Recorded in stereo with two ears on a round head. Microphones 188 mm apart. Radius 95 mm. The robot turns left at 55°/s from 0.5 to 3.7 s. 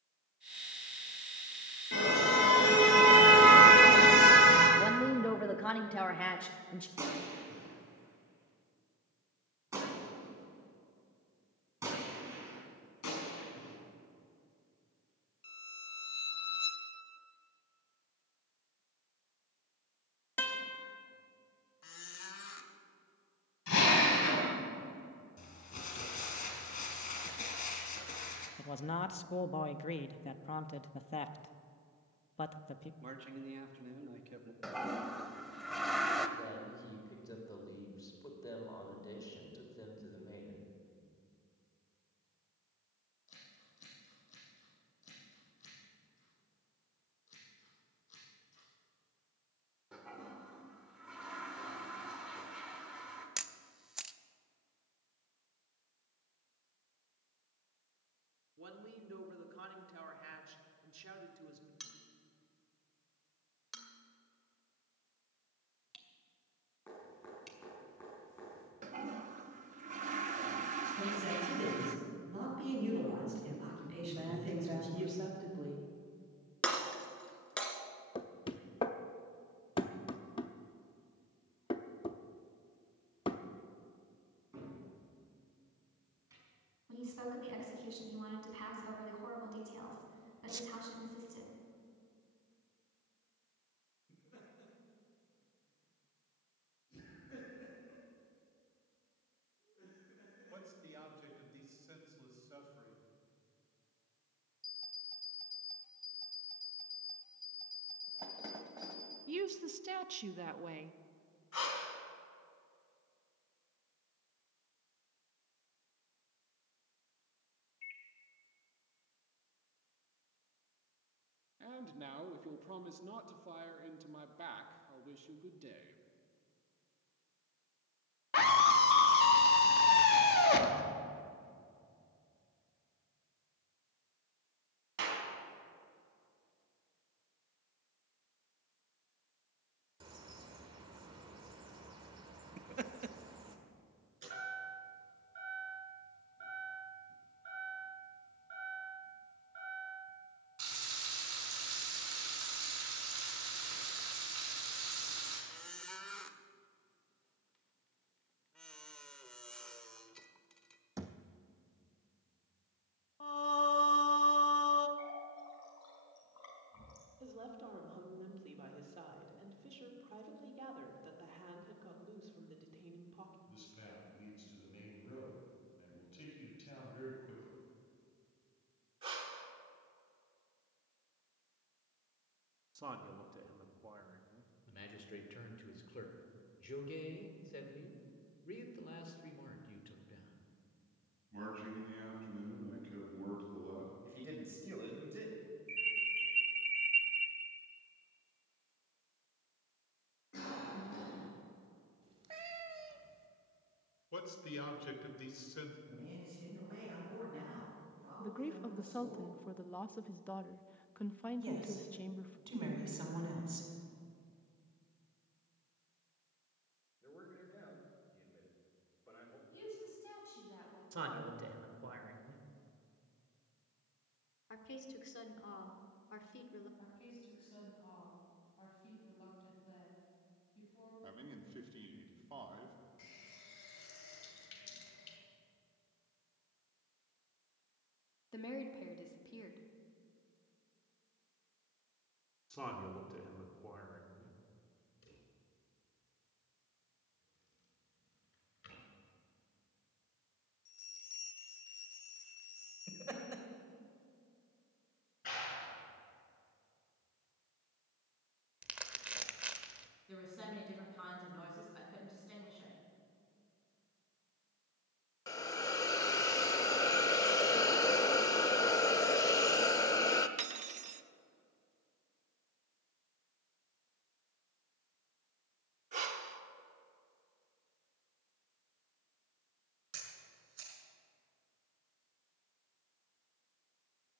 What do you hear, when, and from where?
1.9 s a car horn: 55° left, 8 m; by 4.7 s 45° right, 8 m
4.8 s a woman speaking: 5° left (ahead or behind), 0.7 m
7.0 s a gunshot: 15° right (ahead or behind), 4 m
13.0 s a gunshot: 80° left, 6 m
15.4 s a violin: 25° left (ahead or behind), 1.6 m
20.4 s a guitar: 10° left (ahead or behind), 1.5 m
21.8 s a squeak: 70° left (ahead or behind), 1.4 m
23.7 s a drill: 80° left, 6 m
25.4 s crumpling: 40° left (ahead or behind), 2.0 m
28.6 s a man speaking: 30° left (ahead or behind), 0.6 m
33.0 s a man speaking: 35° right (ahead or behind), 1.3 m
34.6 s a toilet flushing: centre (ahead or behind), 0.9 m
36.4 s a man speaking: 20° left (ahead or behind), 3 m
43.3 s scissors: 35° left (ahead or behind), 7.5 m
49.9 s a toilet flushing: 5° right (ahead or behind), 2 m
53.4 s a camera shutter: 5° right (ahead or behind), 0.5 m
58.6 s a woman speaking: 65° right (ahead or behind), 1.8 m
61.8 s a bell: centre (ahead or behind), 2 m
66.9 s dripping: 10° left (ahead or behind), 6 m
68.8 s a toilet flushing: 35° right (ahead or behind), 0.7 m
71.0 s a man speaking: 30° right (ahead or behind), 6.5 m
74.0 s a woman speaking: 20° right (ahead or behind), 1.7 m
76.6 s breaking glass: 5° left (ahead or behind), 2.0 m
78.2 s knocking: 25° left (ahead or behind), 0.6 m
84.5 s a cupboard door: 15° right (ahead or behind), 6 m
86.9 s a woman speaking: 80° right, 4.5 m
90.5 s a squeak: 20° right (ahead or behind), 0.8 m
94.1 s laughter: 25° left (ahead or behind), 7 m
100.5 s a man speaking: 15° right (ahead or behind), 3.5 m
104.6 s an alarm clock: 20° right (ahead or behind), 2.0 m
109.3 s a woman speaking: 35° right (ahead or behind), 0.6 m
111.5 s breathing: 85° left, 2.5 m
117.8 s a microwave: 75° left (ahead or behind), 1.6 m
121.6 s a man speaking: 30° right (ahead or behind), 0.8 m
128.3 s a scream: 50° left (ahead or behind), 1.7 m
135.0 s a clap: 60° right (ahead or behind), 4 m
140.0 s a bird: 25° right (ahead or behind), 1.8 m
142.6 s laughter: 35° right (ahead or behind), 0.7 m
144.2 s a chime: 35° right (ahead or behind), 6 m
150.6 s frying: 75° right (ahead or behind), 6.5 m
155.5 s a squeak: 5° left (ahead or behind), 1.0 m
161.0 s a thud: 15° right (ahead or behind), 1.1 m
163.2 s singing: 35° left (ahead or behind), 0.8 m
165.0 s a running tap: 80° left, 4 m
167.2 s a woman speaking: 35° right (ahead or behind), 2.5 m
173.5 s a man speaking: 30° left (ahead or behind), 3.5 m
179.0 s breathing: 25° right (ahead or behind), 1.9 m
182.8 s a man speaking: 20° right (ahead or behind), 1.3 m
184.7 s a man speaking: 40° left (ahead or behind), 2 m
191.3 s a man speaking: 45° right (ahead or behind), 6 m
194.0 s a man speaking: 10° right (ahead or behind), 3 m
195.7 s an alarm: 35° right (ahead or behind), 6 m
200.3 s a cough: 50° left (ahead or behind), 7.5 m
202.0 s a cat meowing: 25° right (ahead or behind), 1.2 m
204.1 s a man speaking: 75° left (ahead or behind), 2 m
205.9 s a man speaking: 45° right (ahead or behind), 5 m
208.2 s a woman speaking: 10° left (ahead or behind), 0.5 m
211.4 s a woman speaking: 30° right (ahead or behind), 4 m
217.0 s a man speaking: 15° left (ahead or behind), 3 m
219.5 s a woman speaking: 10° left (ahead or behind), 4 m
220.9 s a man speaking: 65° right (ahead or behind), 2.5 m
224.5 s a woman speaking: 60° left (ahead or behind), 1.7 m
226.8 s a woman speaking: 25° left (ahead or behind), 4.5 m
231.0 s a man speaking: 25° right (ahead or behind), 1.8 m
233.0 s a running tap: 75° left (ahead or behind), 2.5 m
238.3 s a woman speaking: 20° left (ahead or behind), 1.3 m
242.5 s a man speaking: 5° left (ahead or behind), 2 m
245.0 s a drawer: 60° left (ahead or behind), 5 m
250.7 s a bell: 85° left, 5 m
252.9 s laughter: 15° right (ahead or behind), 3 m
255.2 s a clap: 40° left (ahead or behind), 7 m
258.6 s crumpling: 5° right (ahead or behind), 1.0 m
260.1 s a woman speaking: centre (ahead or behind), 7 m
265.3 s a hiss: 15° left (ahead or behind), 0.6 m
270.4 s cutlery clinking: 35° right (ahead or behind), 0.6 m
275.9 s breathing: 35° right (ahead or behind), 1.1 m
279.9 s a camera shutter: 70° right (ahead or behind), 5 m